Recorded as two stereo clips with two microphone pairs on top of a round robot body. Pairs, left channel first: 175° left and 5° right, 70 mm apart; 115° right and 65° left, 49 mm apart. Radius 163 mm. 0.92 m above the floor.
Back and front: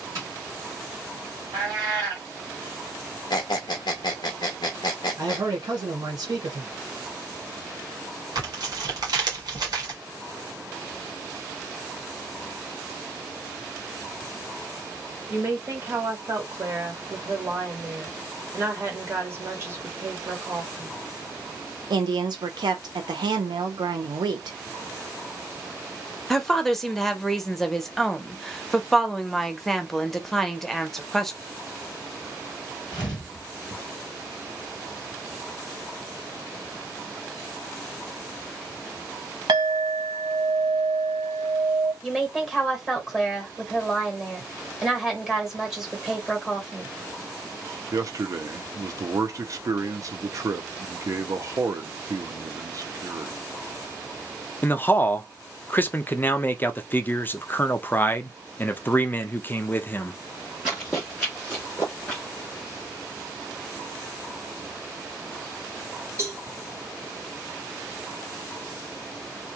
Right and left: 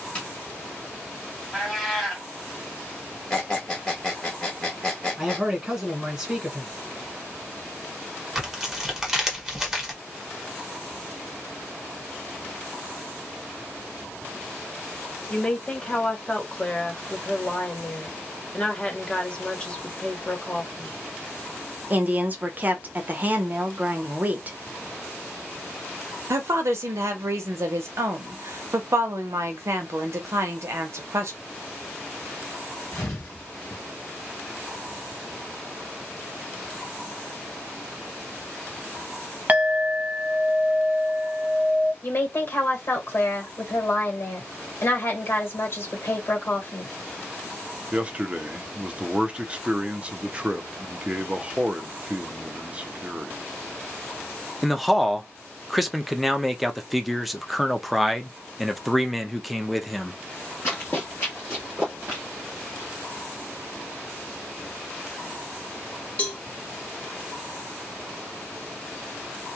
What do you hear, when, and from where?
0.1 s tapping: 45° right, 1.3 m
1.5 s a cat meowing: 30° right, 1.4 m
3.3 s a squeak: 160° left, 0.5 m
5.2 s a man speaking: 20° right, 1.5 m
8.3 s tearing paper: 20° right, 1.4 m
15.3 s a woman speaking: 60° right, 1.3 m
21.9 s a woman speaking: straight ahead, 0.7 m
26.3 s a woman speaking: 90° left, 0.6 m
32.9 s a thud: 170° right, 1.2 m
39.5 s a clink: straight ahead, 1.0 m
42.0 s a woman speaking: 90° right, 1.5 m
47.9 s a man speaking: 10° right, 0.8 m
54.6 s a man speaking: 170° left, 0.6 m
60.6 s running footsteps: 90° right, 1.0 m; by 62.2 s 80° left, 1.0 m
66.2 s a cowbell: 55° right, 1.2 m